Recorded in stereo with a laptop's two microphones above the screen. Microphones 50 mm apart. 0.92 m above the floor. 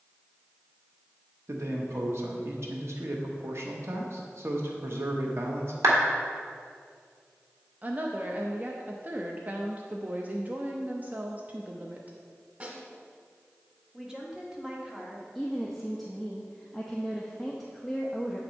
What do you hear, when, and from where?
1.5 s a man speaking: 60° right (ahead or behind), 1.1 m
5.8 s a clap: 85° right, 1.7 m
7.8 s a woman speaking: 35° right (ahead or behind), 0.7 m
12.6 s a snare drum: 30° right (ahead or behind), 1.4 m
13.9 s a woman speaking: 15° right (ahead or behind), 1.7 m
15.3 s a woman speaking: centre (ahead or behind), 0.8 m